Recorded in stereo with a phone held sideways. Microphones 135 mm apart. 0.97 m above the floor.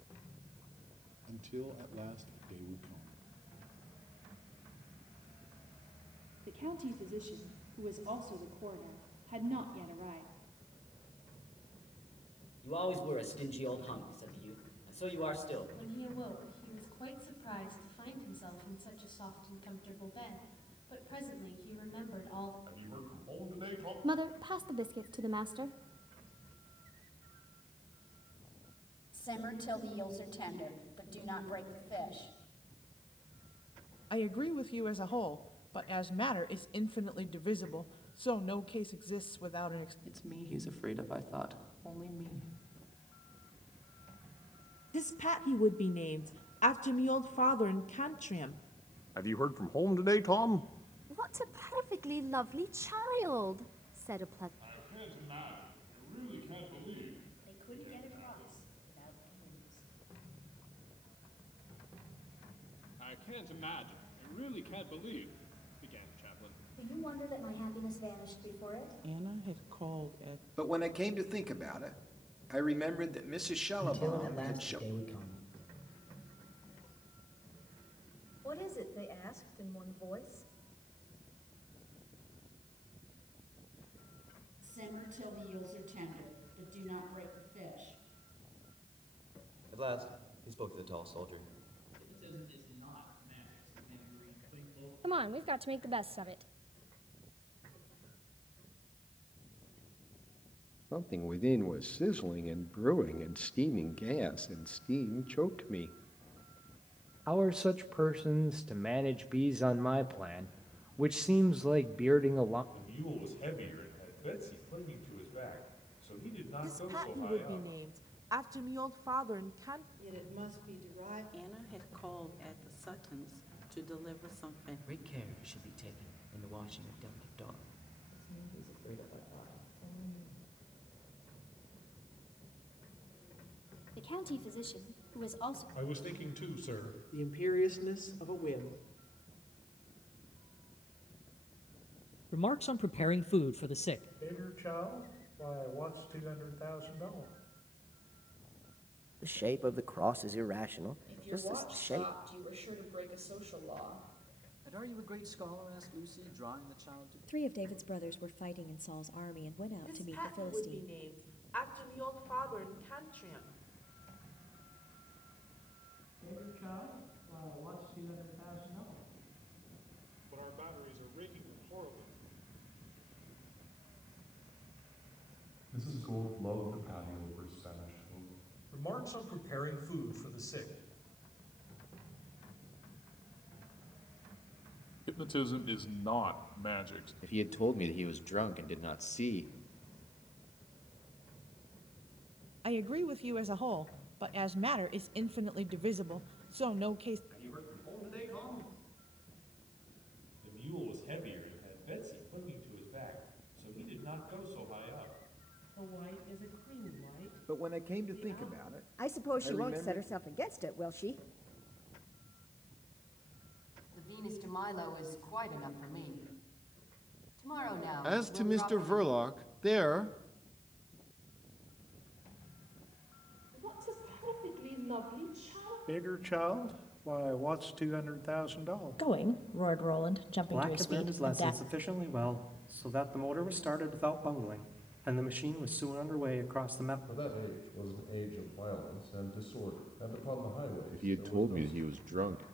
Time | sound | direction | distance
1.3 | a man speaking | 65° right (ahead or behind) | 1.5 m
6.5 | a woman speaking | 70° right (ahead or behind) | 2 m
12.6 | a man speaking | 55° left (ahead or behind) | 4.5 m
15.8 | a woman speaking | 40° left (ahead or behind) | 6.5 m
22.7 | a man speaking | 40° right (ahead or behind) | 6.5 m
24.0 | a woman speaking | 35° right (ahead or behind) | 1.4 m
29.1 | a woman speaking | 30° left (ahead or behind) | 6 m
34.1 | a woman speaking | 40° left (ahead or behind) | 1.1 m
40.0 | a woman speaking | centre (ahead or behind) | 2.5 m
44.9 | a woman speaking | 65° left (ahead or behind) | 1.1 m
49.2 | a man speaking | 25° left (ahead or behind) | 0.7 m
51.1 | a woman speaking | 20° right (ahead or behind) | 0.5 m
54.6 | a man speaking | 45° right (ahead or behind) | 7 m
57.5 | a woman speaking | 80° left | 5.5 m
63.0 | a man speaking | 60° left (ahead or behind) | 1.8 m
66.8 | a woman speaking | 30° left (ahead or behind) | 6 m
69.0 | a woman speaking | 45° right (ahead or behind) | 1.0 m
70.6 | a man speaking | 5° right (ahead or behind) | 2 m
73.8 | a man speaking | 10° left (ahead or behind) | 3.5 m
78.4 | a woman speaking | 20° left (ahead or behind) | 4 m
84.6 | a woman speaking | 70° right (ahead or behind) | 7.5 m
89.7 | a man speaking | 45° right (ahead or behind) | 3 m
92.0 | a man speaking | 60° right (ahead or behind) | 10 m
95.0 | a woman speaking | 45° right (ahead or behind) | 0.7 m
100.9 | a man speaking | 10° left (ahead or behind) | 1.0 m
107.3 | a man speaking | 5° right (ahead or behind) | 0.8 m
112.7 | a man speaking | 55° left (ahead or behind) | 5.5 m
116.6 | a woman speaking | 25° right (ahead or behind) | 1.0 m
120.0 | a woman speaking | 80° right | 4.5 m
121.3 | a woman speaking | centre (ahead or behind) | 2 m
124.9 | a man speaking | 5° right (ahead or behind) | 3.5 m
128.1 | a woman speaking | 55° left (ahead or behind) | 4 m
134.0 | a woman speaking | 40° left (ahead or behind) | 2 m
135.8 | a man speaking | 80° left | 4.5 m
137.1 | a woman speaking | 80° left | 2 m
142.3 | a man speaking | 55° left (ahead or behind) | 0.5 m
144.2 | a man speaking | 20° left (ahead or behind) | 5 m
149.2 | a man speaking | 15° right (ahead or behind) | 0.7 m
151.1 | a woman speaking | 50° right (ahead or behind) | 5 m
154.7 | a man speaking | 30° right (ahead or behind) | 1.9 m
157.3 | a woman speaking | 75° left (ahead or behind) | 1.1 m
159.9 | a woman speaking | 10° left (ahead or behind) | 4 m
166.2 | a man speaking | 5° right (ahead or behind) | 7.5 m
170.3 | a man speaking | 65° right (ahead or behind) | 3.5 m
175.7 | a man speaking | 5° right (ahead or behind) | 6 m
178.7 | a man speaking | 25° left (ahead or behind) | 5 m
185.1 | a man speaking | 40° left (ahead or behind) | 1.7 m
187.2 | a man speaking | 60° left (ahead or behind) | 1.2 m
192.6 | a woman speaking | 45° right (ahead or behind) | 0.7 m
197.3 | a man speaking | 10° left (ahead or behind) | 10 m
200.4 | a man speaking | 70° right (ahead or behind) | 6.5 m
205.8 | a woman speaking | 85° left | 5 m
207.5 | a man speaking | 15° right (ahead or behind) | 1.0 m
209.0 | a woman speaking | 20° left (ahead or behind) | 0.7 m
214.0 | a woman speaking | 30° left (ahead or behind) | 6 m
218.0 | a man speaking | 5° right (ahead or behind) | 1.0 m
223.5 | a woman speaking | 60° right (ahead or behind) | 3 m
225.9 | a man speaking | centre (ahead or behind) | 1.9 m
229.0 | a woman speaking | 45° left (ahead or behind) | 1.3 m
230.5 | a man speaking | 15° right (ahead or behind) | 2 m
237.1 | a man speaking | 45° left (ahead or behind) | 3.5 m
240.9 | a man speaking | 80° right | 0.8 m